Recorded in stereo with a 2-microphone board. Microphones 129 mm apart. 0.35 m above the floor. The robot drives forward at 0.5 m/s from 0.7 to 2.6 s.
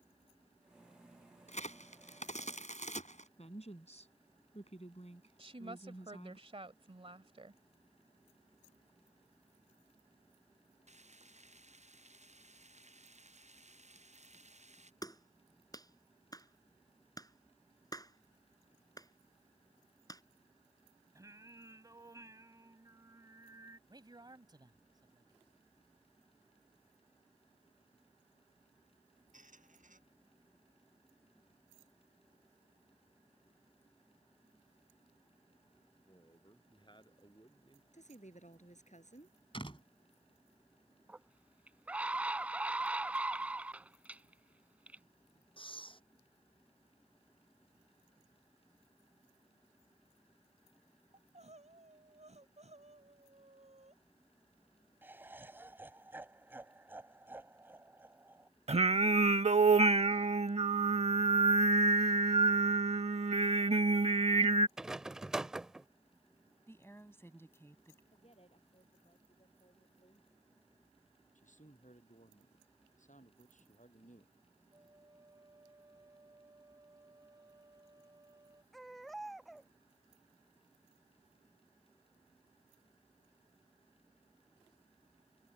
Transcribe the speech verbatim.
Vengeance, repeated Link. She must have heard their shouts and laughter. Wave your arm to them, said Link. Moreover, he had a wooden... Does he leave it all to his cousin? The arrows indicate that... Forget it, I heard the bed you were holding. She soon heard a door move, the sound of which she hardly knew.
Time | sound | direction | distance
1.5 | a crack | 65° left (ahead or behind) | ?
3.4 | a woman speaking | 55° left (ahead or behind) | ?
5.4 | a woman speaking | 45° right (ahead or behind) | ?
10.9 | frying | 60° right (ahead or behind) | ?
15.0 | a clap | 30° left (ahead or behind) | ?
21.1 | singing | 25° right (ahead or behind) | ?
23.9 | a man speaking | 35° right (ahead or behind) | ?
29.3 | a squeak | 85° right | ?
36.0 | a man speaking | 35° left (ahead or behind) | ?
37.9 | a woman speaking | 65° left (ahead or behind) | ?
39.5 | a door slam | 45° left (ahead or behind) | ?
41.1 | a scream | 10° right (ahead or behind) | ?
45.6 | breathing | 40° left (ahead or behind) | ?
51.1 | crying | 60° right (ahead or behind) | ?
55.0 | laughter | 15° right (ahead or behind) | ?
58.7 | singing | 55° right (ahead or behind) | ?
64.8 | a rattle | 5° right (ahead or behind) | ?
66.7 | a woman speaking | 20° left (ahead or behind) | ?
68.1 | a woman speaking | 50° left (ahead or behind) | ?
71.3 | a man speaking | 75° left (ahead or behind) | ?
74.7 | a flute | 30° right (ahead or behind) | ?
78.7 | a baby crying | centre (ahead or behind) | ?